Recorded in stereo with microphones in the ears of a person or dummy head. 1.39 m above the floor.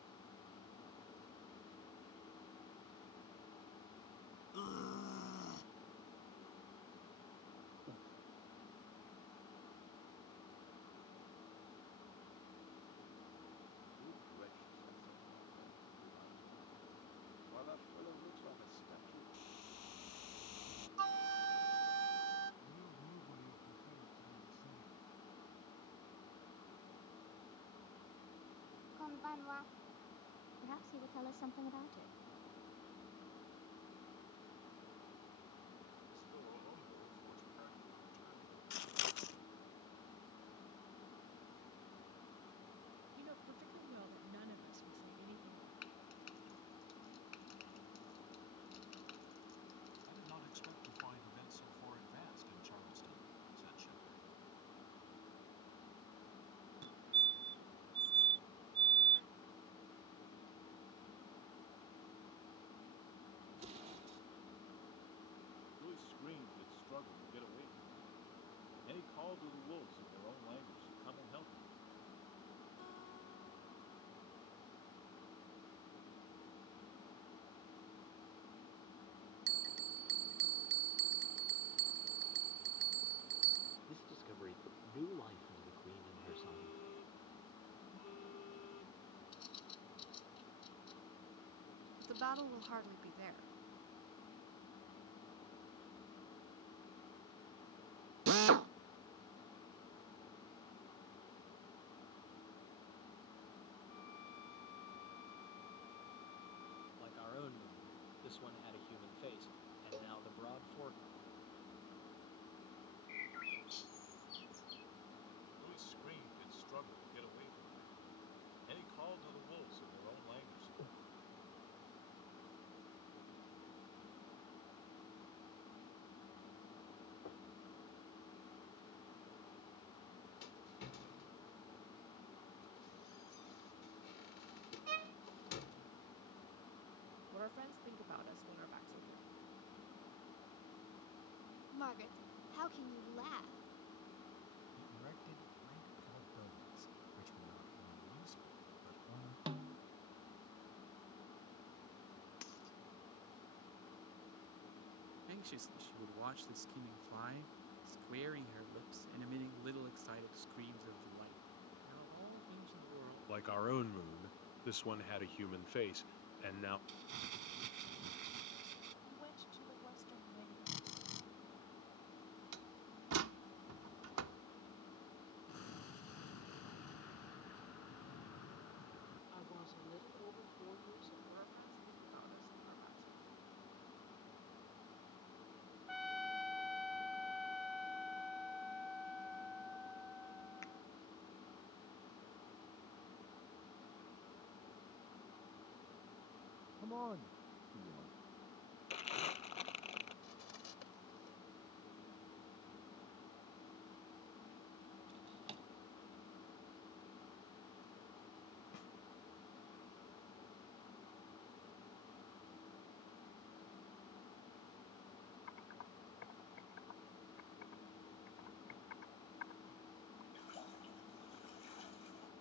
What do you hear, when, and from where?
4.5 s a scream: 45° left (ahead or behind)
7.9 s breathing: 35° right (ahead or behind)
14.0 s a man speaking: 70° left (ahead or behind)
19.3 s a whoosh: 80° left
21.0 s a flute: 65° right (ahead or behind)
22.6 s a man speaking: 50° left (ahead or behind)
29.0 s a woman speaking: 5° right (ahead or behind)
30.6 s a woman speaking: 65° left (ahead or behind)
36.1 s a man speaking: 85° left
38.7 s scissors: 50° left (ahead or behind)
43.2 s a woman speaking: 60° right (ahead or behind)
45.8 s frying: 80° left
50.1 s a man speaking: 75° left (ahead or behind)
56.8 s a fire alarm: 55° right (ahead or behind)
63.5 s an explosion: 30° right (ahead or behind)
65.8 s a man speaking: 25° left (ahead or behind)
72.8 s a guitar: 35° left (ahead or behind)
79.5 s a bell: 55° right (ahead or behind)
83.9 s a man speaking: 15° left (ahead or behind)
86.1 s a phone buzzing: 35° left (ahead or behind)
89.3 s a bird: 35° left (ahead or behind)
92.0 s a woman speaking: 75° right (ahead or behind)
98.3 s a drill: 70° right (ahead or behind)
103.9 s a violin: 70° left (ahead or behind)
107.0 s a man speaking: 25° left (ahead or behind)
109.9 s a cowbell: 25° right (ahead or behind)
113.1 s a bird: 55° left (ahead or behind)
115.6 s a man speaking: 80° left
120.8 s breathing: 85° left
127.2 s knocking: 45° left (ahead or behind)
130.4 s a rattle: 65° left (ahead or behind)
134.9 s a violin: 45° right (ahead or behind)
137.3 s a woman speaking: 40° right (ahead or behind)
141.7 s a woman speaking: 75° left (ahead or behind)
144.8 s a man speaking: 85° left
149.5 s a snare drum: 25° right (ahead or behind)
152.4 s a dropped coin: 35° left (ahead or behind)
155.3 s a man speaking: 70° right (ahead or behind)
161.8 s a man speaking: 70° right (ahead or behind)
163.3 s a man speaking: 45° left (ahead or behind)
166.9 s crumpling: 50° right (ahead or behind)
169.0 s a woman speaking: 25° left (ahead or behind)
170.7 s a drill: 75° left (ahead or behind)
172.5 s a door slam: 70° right (ahead or behind)
175.5 s an explosion: 75° left (ahead or behind)
179.3 s a woman speaking: 35° left (ahead or behind)
181.3 s a woman speaking: 65° right (ahead or behind)
185.9 s a trumpet: 5° right (ahead or behind)
190.6 s a finger snap: 10° left (ahead or behind)
196.8 s a man speaking: 10° right (ahead or behind)
198.9 s crumpling: 30° left (ahead or behind)
200.2 s cutlery clinking: 85° left
205.1 s a drawer: 25° right (ahead or behind)
208.7 s a snare drum: 50° left (ahead or behind)
215.5 s typing on a keyboard: 50° left (ahead or behind)
220.3 s a splash: 25° left (ahead or behind)